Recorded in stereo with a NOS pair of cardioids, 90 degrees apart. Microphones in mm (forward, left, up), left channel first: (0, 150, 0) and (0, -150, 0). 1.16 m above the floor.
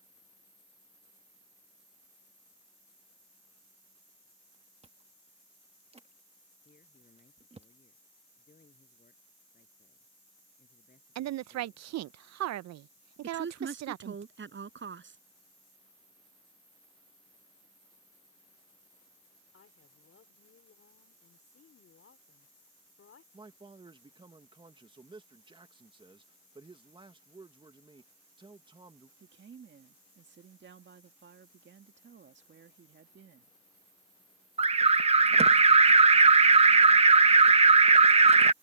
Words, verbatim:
And then the thread kinked horribly and got all twisted up. The truth must be told at all costs. I have loved you long and seen you often, for I... My father has become unconscious, so Mister Jackson says, but his last words were to me, tell Tom to... He came in, and sitting down by the fire began to tell us where he had been.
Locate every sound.
4.8 s chewing: 20° right
6.7 s a man speaking: 30° left
11.2 s a woman speaking: 60° right
13.2 s a woman speaking: 40° right
19.5 s a woman speaking: 50° left
23.3 s a man speaking: 15° right
29.2 s a woman speaking: 35° right
34.6 s an alarm: 20° right